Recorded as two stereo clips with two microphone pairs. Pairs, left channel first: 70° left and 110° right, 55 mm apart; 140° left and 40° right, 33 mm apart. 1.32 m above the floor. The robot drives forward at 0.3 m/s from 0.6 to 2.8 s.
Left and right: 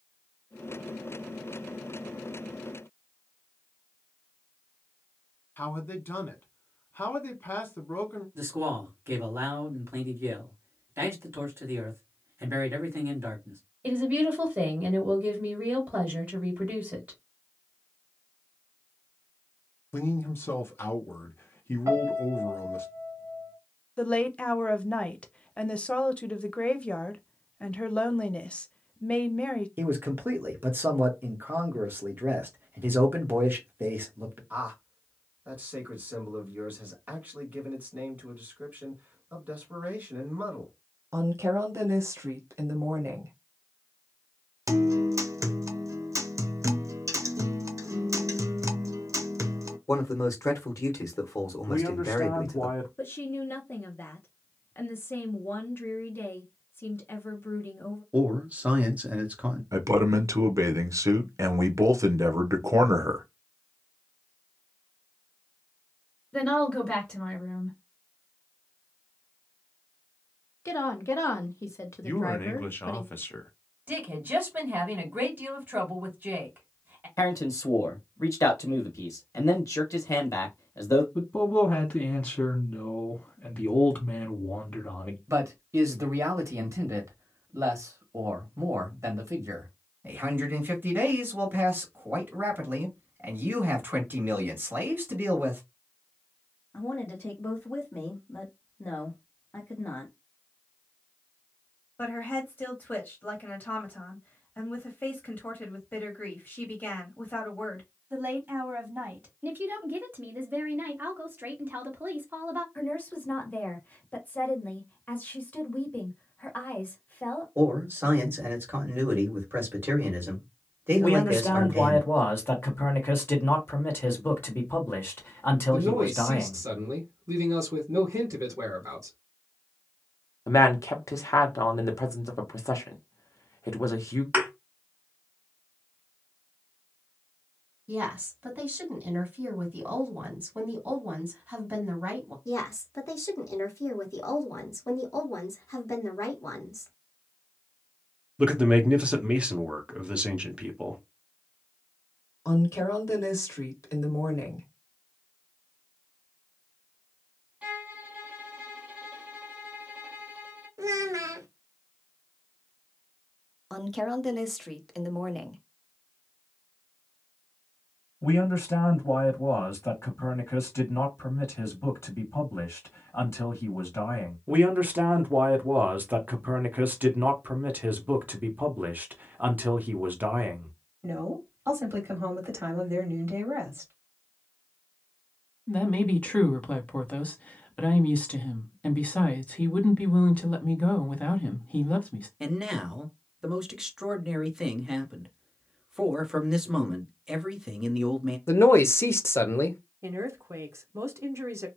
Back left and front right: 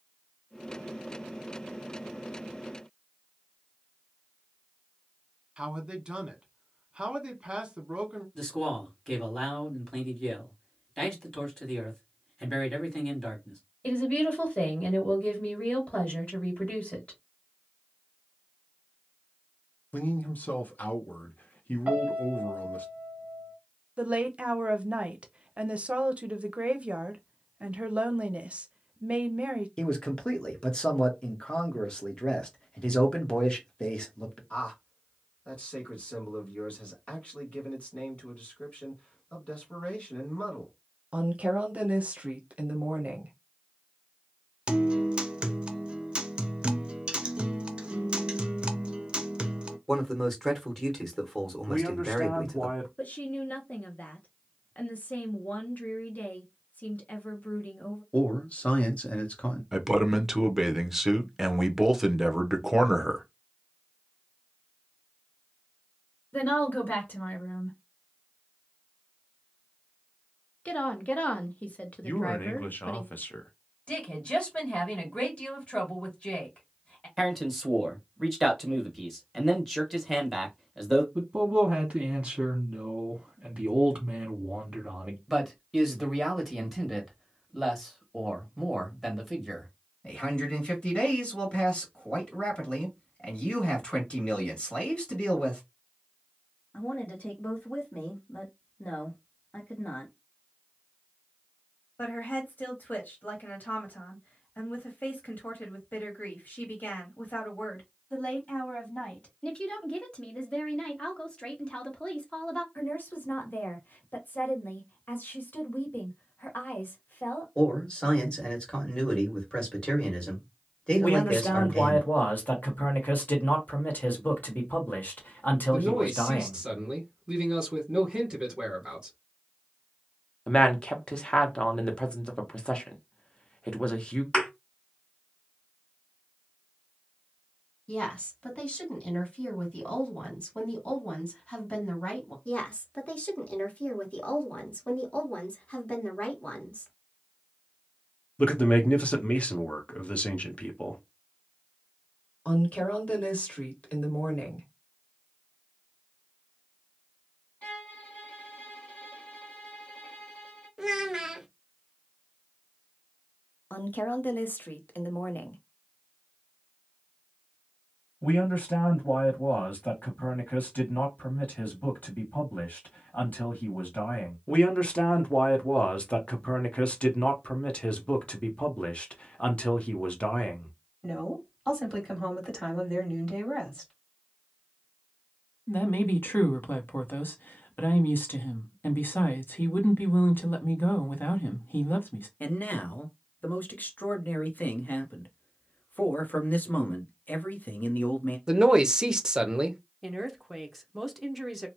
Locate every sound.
5.6 s a man speaking: 25° left, 0.9 m
8.3 s a man speaking: 150° right, 1.6 m
13.8 s a woman speaking: 165° right, 1.6 m
19.9 s a man speaking: 110° left, 0.6 m
21.9 s a piano: 90° right, 0.8 m
24.0 s a woman speaking: 10° left, 0.5 m
29.8 s a man speaking: 160° right, 1.0 m
34.5 s a man speaking: 170° right, 1.8 m
41.1 s a woman speaking: 80° right, 0.5 m
44.7 s a guitar: 100° right, 0.5 m
49.9 s a man speaking: 60° left, 1.0 m
51.7 s a man speaking: 80° left, 0.9 m
53.0 s a woman speaking: 110° left, 0.6 m
58.1 s a man speaking: 175° right, 0.9 m
59.7 s a man speaking: 125° right, 0.6 m
66.3 s a woman speaking: 145° left, 1.0 m
70.7 s a woman speaking: 95° left, 0.8 m
72.0 s a man speaking: 115° left, 0.6 m
73.9 s a woman speaking: 165° right, 1.7 m
77.2 s a man speaking: 55° left, 1.1 m
81.2 s a man speaking: 25° left, 0.9 m
85.3 s a man speaking: 130° right, 1.5 m
90.0 s a man speaking: 165° right, 1.8 m
96.7 s a woman speaking: 110° left, 0.8 m
102.0 s a woman speaking: 120° left, 1.3 m
108.1 s a woman speaking: 165° right, 1.8 m
109.4 s a woman speaking: 160° right, 1.2 m
112.8 s a woman speaking: 125° left, 1.1 m
117.5 s a man speaking: 160° right, 1.6 m
121.0 s a man speaking: 115° left, 1.2 m
125.7 s a man speaking: 115° right, 1.3 m
130.5 s a woman speaking: 80° left, 0.8 m
134.3 s a thud: 160° right, 2.0 m
137.9 s a woman speaking: 165° right, 1.8 m
142.4 s a woman speaking: 90° left, 1.1 m
148.4 s a man speaking: straight behind, 0.7 m
152.4 s a woman speaking: 95° left, 1.3 m
157.6 s a violin: 175° right, 1.8 m
160.8 s a child speaking: 115° right, 0.5 m
163.7 s a woman speaking: 155° left, 0.6 m
168.2 s a man speaking: 100° left, 1.5 m
174.5 s a man speaking: 165° right, 0.7 m
181.0 s a woman speaking: 150° right, 1.6 m
185.7 s a woman speaking: 130° left, 0.7 m
192.4 s a man speaking: 170° left, 0.7 m
198.5 s a man speaking: 35° left, 0.5 m
200.0 s a woman speaking: 130° right, 0.6 m